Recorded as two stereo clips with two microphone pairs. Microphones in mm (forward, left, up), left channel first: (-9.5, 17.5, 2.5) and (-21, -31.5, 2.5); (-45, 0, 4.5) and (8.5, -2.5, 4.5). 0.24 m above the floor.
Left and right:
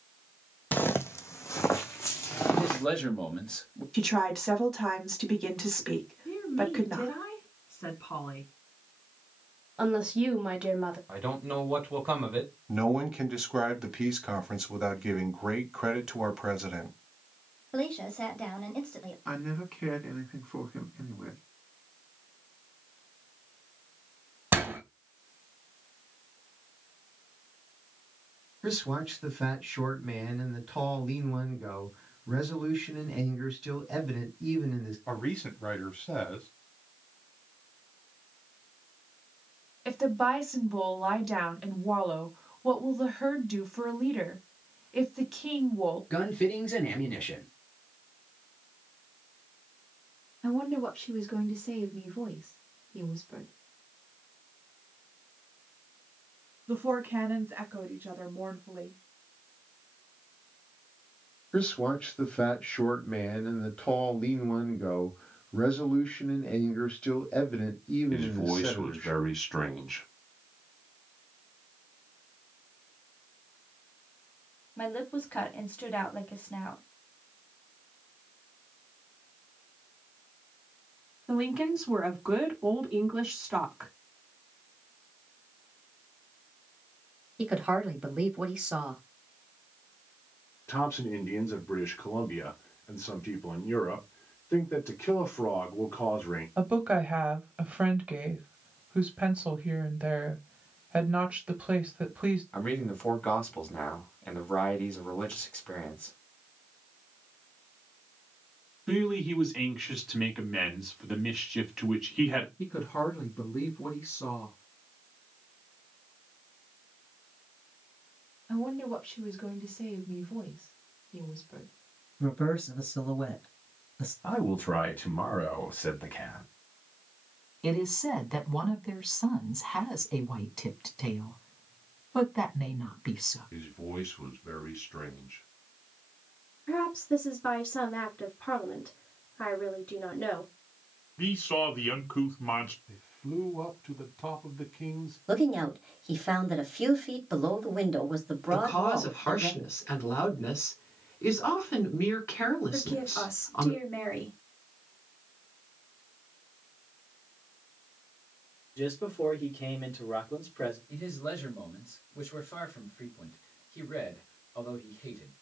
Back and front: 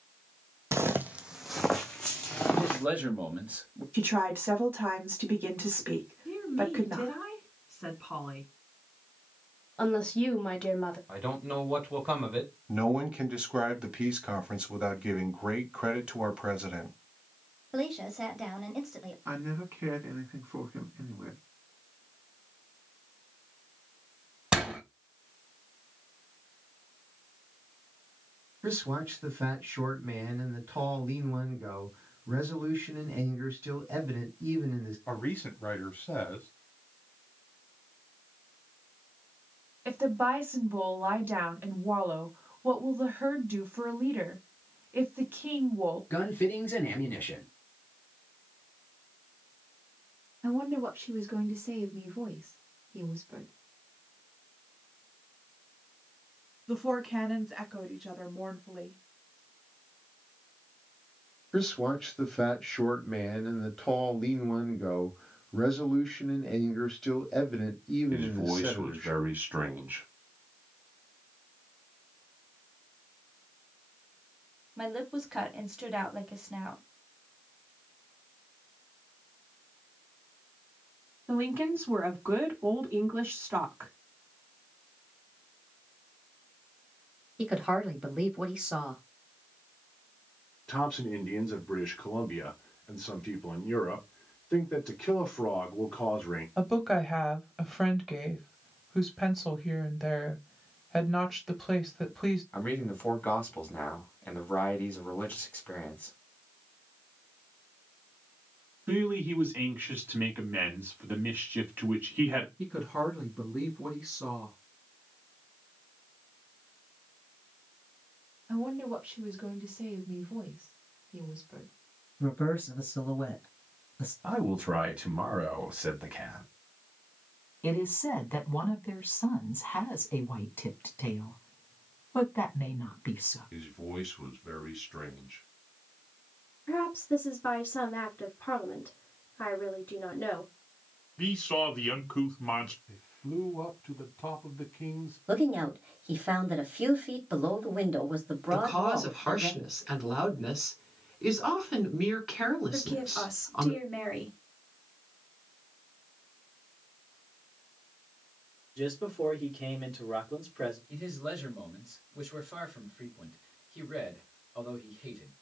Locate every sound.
0.7 s footsteps: 20° left, 0.6 m; by 2.8 s 110° left, 1.8 m
2.5 s a man speaking: 20° left, 1.0 m
3.9 s a woman speaking: 5° right, 1.7 m
6.2 s a woman speaking: 85° left, 3 m
9.8 s a woman speaking: 145° right, 1.2 m
11.1 s a man speaking: 50° right, 2 m
12.7 s a man speaking: 40° right, 1.2 m
17.7 s a woman speaking: 75° left, 1.1 m
19.2 s a man speaking: straight ahead, 2.5 m
24.5 s a door slam: 75° right, 1.4 m
28.6 s a man speaking: 15° right, 2.5 m
35.1 s a man speaking: 130° left, 1.6 m
39.9 s a woman speaking: 15° right, 1.5 m
46.1 s a man speaking: 135° left, 2.5 m
50.4 s a woman speaking: 5° left, 1.7 m
56.7 s a woman speaking: 85° right, 1.7 m
61.5 s a man speaking: 105° left, 1.0 m
68.1 s a man speaking: 5° right, 1.1 m
74.8 s a woman speaking: 70° left, 1.3 m
81.3 s a woman speaking: 25° right, 2.5 m
87.4 s a woman speaking: 55° right, 1.1 m
90.7 s a man speaking: 100° left, 2.5 m
96.6 s a woman speaking: 95° right, 1.2 m
102.5 s a man speaking: 120° left, 2.5 m
108.9 s a man speaking: 20° right, 2.0 m
112.6 s a woman speaking: 65° left, 2.5 m
118.5 s a woman speaking: 35° left, 1.5 m
122.2 s a man speaking: 130° left, 2.5 m
124.2 s a man speaking: 50° left, 1.1 m
127.6 s a woman speaking: 145° left, 1.5 m
133.5 s a man speaking: 90° left, 3 m
136.7 s a woman speaking: 130° left, 2.5 m
141.2 s a man speaking: 105° left, 1.4 m
142.9 s a man speaking: 135° left, 1.5 m
145.3 s a woman speaking: 20° right, 1.5 m
148.5 s a woman speaking: 80° left, 3 m
152.7 s a woman speaking: 85° left, 2.5 m
158.8 s a man speaking: 95° left, 2.5 m
160.9 s a man speaking: 85° left, 2.5 m